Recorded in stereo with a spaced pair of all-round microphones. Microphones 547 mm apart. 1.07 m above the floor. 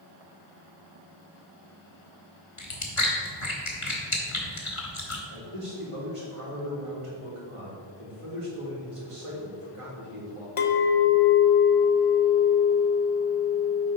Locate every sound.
2.6 s chewing: 60° left (ahead or behind), 1.2 m
5.3 s a man speaking: 70° right (ahead or behind), 2 m
10.6 s a clink: 75° left (ahead or behind), 0.7 m